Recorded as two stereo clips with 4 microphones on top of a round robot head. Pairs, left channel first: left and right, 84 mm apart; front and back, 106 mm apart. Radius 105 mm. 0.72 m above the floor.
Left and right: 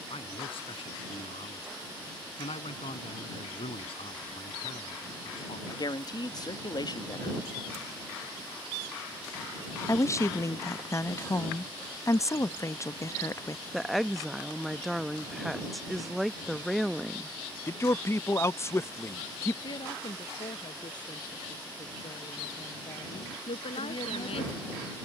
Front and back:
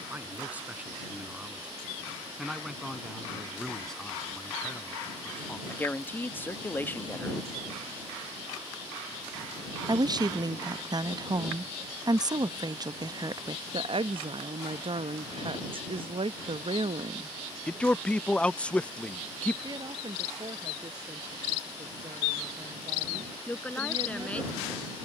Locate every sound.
0.1 s a man speaking: 105° left; by 5.6 s 70° left
5.7 s a woman speaking: 65° left
9.9 s a woman speaking: 135° left
13.7 s a woman speaking: straight behind
17.7 s a man speaking: 70° left
19.6 s a woman speaking: 125° left
23.5 s a woman speaking: 75° left